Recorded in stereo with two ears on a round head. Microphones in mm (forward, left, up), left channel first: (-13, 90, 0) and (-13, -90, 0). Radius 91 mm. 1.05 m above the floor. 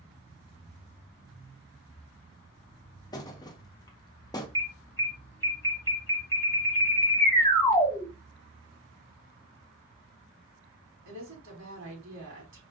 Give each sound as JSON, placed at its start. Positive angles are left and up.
{"t": 3.1, "sound": "a thud", "side_deg": 20, "distance_m": 0.6}
{"t": 4.5, "sound": "an alarm", "side_deg": 15, "distance_m": 1.1}
{"t": 11.1, "sound": "a woman speaking", "side_deg": -75, "distance_m": 2.5}